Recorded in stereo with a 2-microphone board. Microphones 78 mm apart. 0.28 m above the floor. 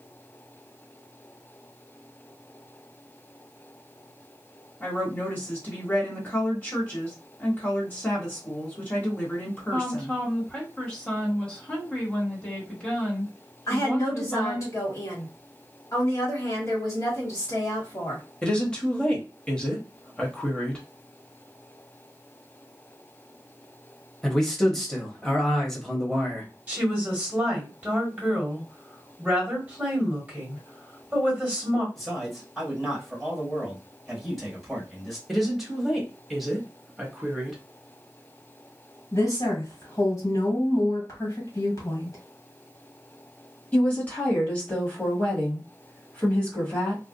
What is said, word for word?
I wrote notices to be read in the colored churches and colored Sabbath schools, which I delivered in person. Tom, Tom, the piper's son was hungry when the day begun. I had no desire to go in. On the other hand, there was nothing to stay out for. It isn't too late, is it? I queried. And we stood still, our eyes upon the wire. She was a slight, dark girl, rather plain-looking, but with a small... Besides, I would not, for all the world, have you take a part in this. It isn't too late, is it? I queried. This earth holds no more perfect viewpoint. He was attired as though for a wedding, from his cravat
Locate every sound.
4.8 s a woman speaking: 25° left (ahead or behind), 1.2 m
9.7 s a woman speaking: 15° left (ahead or behind), 1.5 m
13.7 s a woman speaking: 45° left (ahead or behind), 1.4 m
18.4 s a woman speaking: 15° left (ahead or behind), 0.9 m
24.2 s a man speaking: 5° left (ahead or behind), 1.0 m
26.7 s a woman speaking: 15° right (ahead or behind), 1.5 m
31.9 s a man speaking: centre (ahead or behind), 1.8 m
35.3 s a woman speaking: centre (ahead or behind), 1.1 m
39.1 s a woman speaking: 45° left (ahead or behind), 1.6 m
43.7 s a woman speaking: 20° left (ahead or behind), 1.4 m